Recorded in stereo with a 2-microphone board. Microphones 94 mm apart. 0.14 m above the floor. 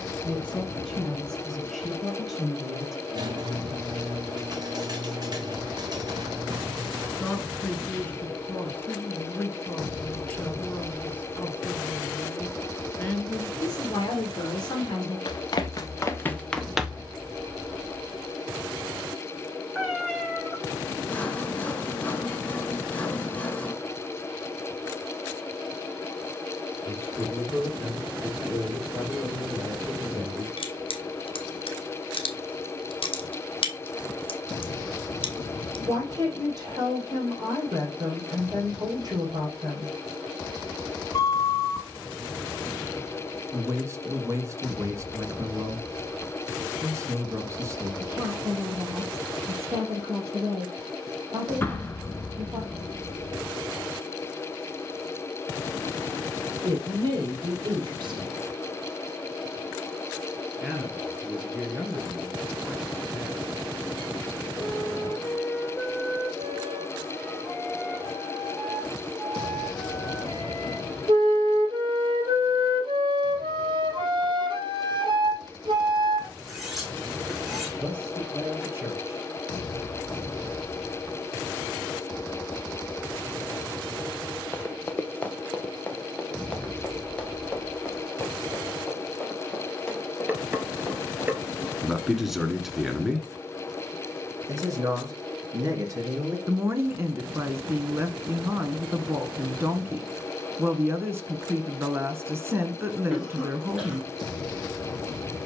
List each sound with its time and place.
0.2 s a woman speaking: 20° left (ahead or behind), 2 m; by 3.0 s 5° right (ahead or behind), 3 m
3.1 s a squeak: 45° right (ahead or behind), 2.0 m
7.2 s a man speaking: 20° left (ahead or behind), 2 m
13.6 s a woman speaking: 50° left (ahead or behind), 2.5 m
15.2 s running footsteps: 55° left (ahead or behind), 1.9 m; by 17.1 s 20° right (ahead or behind), 1.2 m
19.8 s a cat meowing: centre (ahead or behind), 5 m
21.1 s sawing: 20° left (ahead or behind), 1.7 m
26.9 s a man speaking: 25° left (ahead or behind), 4 m
30.6 s crushing: 75° left (ahead or behind), 1.3 m
35.9 s a woman speaking: 45° right (ahead or behind), 4 m
41.1 s a flute: 45° left (ahead or behind), 1.1 m
43.5 s a man speaking: 35° right (ahead or behind), 1.6 m
48.0 s a woman speaking: 30° right (ahead or behind), 4 m
51.6 s an explosion: 25° left (ahead or behind), 1.0 m
56.6 s a woman speaking: 50° right (ahead or behind), 3.5 m
60.6 s a man speaking: 10° right (ahead or behind), 2.5 m
64.6 s a flute: 10° left (ahead or behind), 3.5 m
71.1 s a flute: 55° right (ahead or behind), 1.7 m
76.4 s cutlery clinking: centre (ahead or behind), 5 m
77.8 s a man speaking: 25° right (ahead or behind), 3.5 m
84.5 s running footsteps: 20° left (ahead or behind), 0.8 m; by 91.3 s 10° left (ahead or behind), 4.5 m
90.3 s dishes clattering: 20° right (ahead or behind), 1.8 m
91.8 s a man speaking: 5° right (ahead or behind), 1.2 m
94.5 s a man speaking: 35° right (ahead or behind), 2.5 m
96.5 s a woman speaking: 25° right (ahead or behind), 1.2 m
103.1 s a cough: 5° right (ahead or behind), 4.5 m